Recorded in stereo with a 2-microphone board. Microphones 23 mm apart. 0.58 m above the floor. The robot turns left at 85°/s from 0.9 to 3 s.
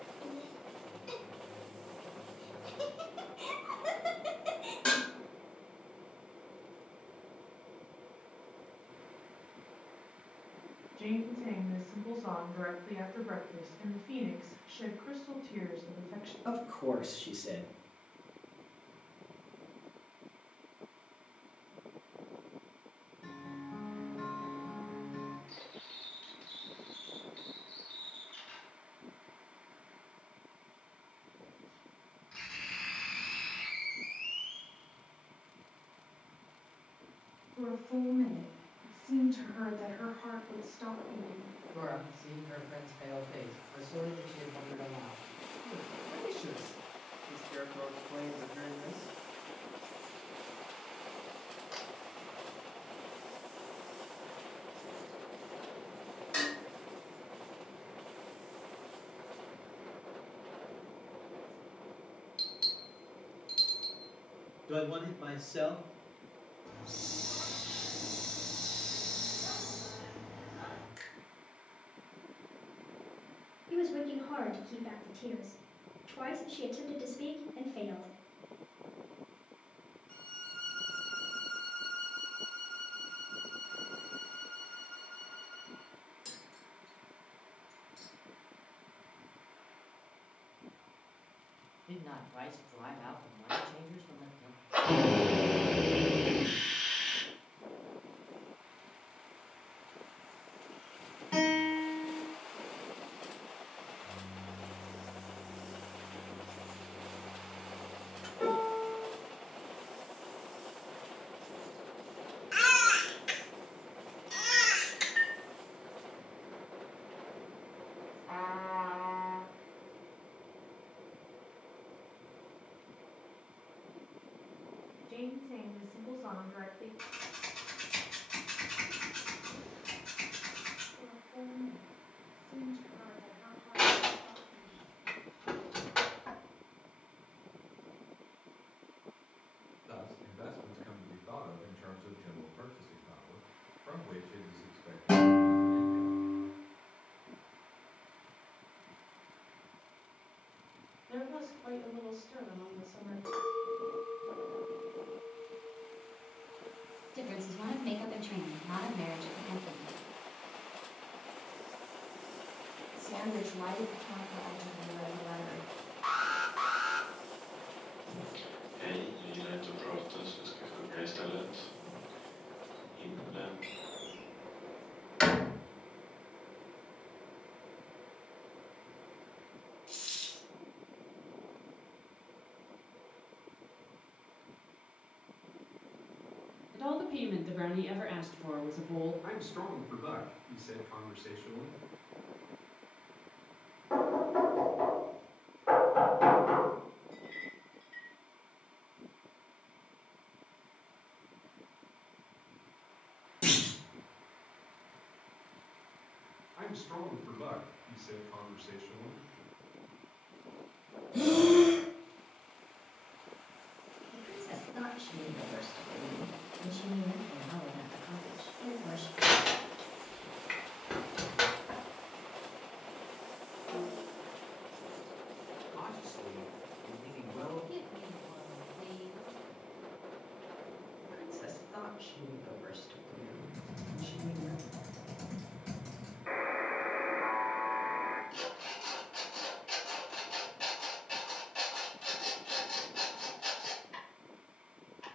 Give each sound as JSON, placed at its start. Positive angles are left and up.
{"t": 0.2, "sound": "laughter", "side_deg": 20, "distance_m": 1.1}
{"t": 4.8, "sound": "dishes clattering", "side_deg": 55, "distance_m": 1.2}
{"t": 11.0, "sound": "a woman speaking", "side_deg": 0, "distance_m": 1.2}
{"t": 16.4, "sound": "a man speaking", "side_deg": -20, "distance_m": 0.6}
{"t": 23.2, "sound": "a guitar", "side_deg": 35, "distance_m": 0.6}
{"t": 25.5, "sound": "cutlery clinking", "side_deg": 80, "distance_m": 0.9}
{"t": 31.4, "sound": "writing", "side_deg": 50, "distance_m": 1.5}
{"t": 37.6, "sound": "a woman speaking", "side_deg": 25, "distance_m": 1.4}
{"t": 41.7, "sound": "a man speaking", "side_deg": 10, "distance_m": 1.7}
{"t": 45.6, "sound": "a man speaking", "side_deg": -20, "distance_m": 0.6}
{"t": 51.7, "sound": "a camera shutter", "side_deg": -20, "distance_m": 0.7}
{"t": 56.3, "sound": "dishes clattering", "side_deg": 55, "distance_m": 1.6}
{"t": 62.4, "sound": "a bell", "side_deg": 30, "distance_m": 0.7}
{"t": 64.7, "sound": "a man speaking", "side_deg": -35, "distance_m": 0.7}
{"t": 66.7, "sound": "a hiss", "side_deg": 25, "distance_m": 0.5}
{"t": 71.0, "sound": "a finger snap", "side_deg": -10, "distance_m": 0.9}
{"t": 73.7, "sound": "a woman speaking", "side_deg": -5, "distance_m": 0.9}
{"t": 80.1, "sound": "a violin", "side_deg": 65, "distance_m": 0.7}
{"t": 86.2, "sound": "tapping", "side_deg": 5, "distance_m": 1.2}
{"t": 91.9, "sound": "a man speaking", "side_deg": 25, "distance_m": 0.7}
{"t": 93.5, "sound": "a zipper", "side_deg": -65, "distance_m": 0.6}
{"t": 94.8, "sound": "a drill", "side_deg": 20, "distance_m": 1.8}
{"t": 101.3, "sound": "a guitar", "side_deg": 65, "distance_m": 1.2}
{"t": 103.8, "sound": "a microwave", "side_deg": -15, "distance_m": 0.8}
{"t": 108.4, "sound": "a piano", "side_deg": 20, "distance_m": 1.5}
{"t": 112.5, "sound": "a baby crying", "side_deg": -5, "distance_m": 0.6}
{"t": 114.3, "sound": "a clink", "side_deg": 35, "distance_m": 1.6}
{"t": 118.3, "sound": "a trumpet", "side_deg": 0, "distance_m": 1.5}
{"t": 125.1, "sound": "a woman speaking", "side_deg": 20, "distance_m": 0.7}
{"t": 127.0, "sound": "scissors", "side_deg": 35, "distance_m": 1.1}
{"t": 131.0, "sound": "a woman speaking", "side_deg": 15, "distance_m": 1.7}
{"t": 133.7, "sound": "crushing", "side_deg": 45, "distance_m": 1.4}
{"t": 139.9, "sound": "a man speaking", "side_deg": 0, "distance_m": 1.6}
{"t": 145.1, "sound": "a guitar", "side_deg": 65, "distance_m": 1.4}
{"t": 151.1, "sound": "a woman speaking", "side_deg": 15, "distance_m": 1.8}
{"t": 153.2, "sound": "a clink", "side_deg": 5, "distance_m": 1.1}
{"t": 157.1, "sound": "a woman speaking", "side_deg": 10, "distance_m": 1.4}
{"t": 163.0, "sound": "a woman speaking", "side_deg": 40, "distance_m": 1.5}
{"t": 166.0, "sound": "an alarm", "side_deg": 0, "distance_m": 0.5}
{"t": 168.1, "sound": "singing", "side_deg": 50, "distance_m": 1.7}
{"t": 173.6, "sound": "a door slam", "side_deg": 30, "distance_m": 0.6}
{"t": 179.9, "sound": "a dropped coin", "side_deg": 60, "distance_m": 0.8}
{"t": 186.7, "sound": "a woman speaking", "side_deg": -20, "distance_m": 0.8}
{"t": 189.2, "sound": "a man speaking", "side_deg": 45, "distance_m": 1.5}
{"t": 193.9, "sound": "knocking", "side_deg": 55, "distance_m": 1.1}
{"t": 197.1, "sound": "a clink", "side_deg": 45, "distance_m": 1.8}
{"t": 203.4, "sound": "a clunk", "side_deg": 65, "distance_m": 0.9}
{"t": 206.6, "sound": "a man speaking", "side_deg": -5, "distance_m": 1.1}
{"t": 211.1, "sound": "breathing", "side_deg": 35, "distance_m": 1.2}
{"t": 214.1, "sound": "a woman speaking", "side_deg": 10, "distance_m": 1.7}
{"t": 219.2, "sound": "crushing", "side_deg": -20, "distance_m": 1.2}
{"t": 223.7, "sound": "a snare drum", "side_deg": 60, "distance_m": 0.8}
{"t": 225.7, "sound": "a man speaking", "side_deg": 45, "distance_m": 1.5}
{"t": 227.7, "sound": "a woman speaking", "side_deg": -35, "distance_m": 0.8}
{"t": 231.0, "sound": "a woman speaking", "side_deg": 15, "distance_m": 2.0}
{"t": 233.5, "sound": "typing on a keyboard", "side_deg": 25, "distance_m": 1.5}
{"t": 236.3, "sound": "a buzzer", "side_deg": -10, "distance_m": 0.8}
{"t": 238.3, "sound": "an alarm clock", "side_deg": 35, "distance_m": 1.4}
{"t": 243.9, "sound": "ticking", "side_deg": 5, "distance_m": 1.1}